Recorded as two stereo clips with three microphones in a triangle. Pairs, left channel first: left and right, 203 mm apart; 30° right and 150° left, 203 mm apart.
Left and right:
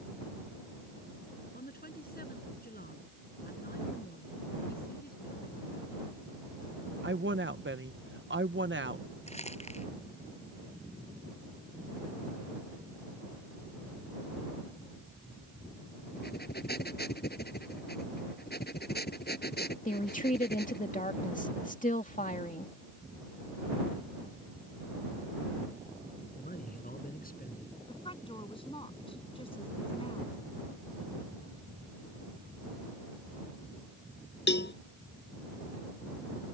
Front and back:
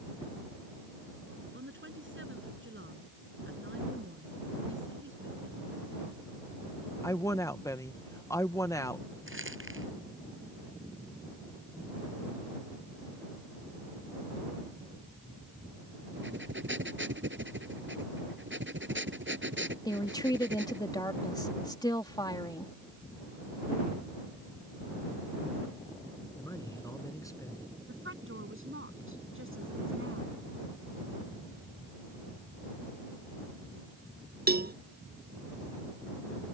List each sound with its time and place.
1.5 s a woman speaking: 130° left
7.0 s a woman speaking: 105° right
9.3 s crumpling: 145° left
16.1 s breathing: 130° left
19.9 s a woman speaking: 40° left
26.4 s a man speaking: 45° left
27.9 s a woman speaking: 155° left
34.5 s a cowbell: 115° left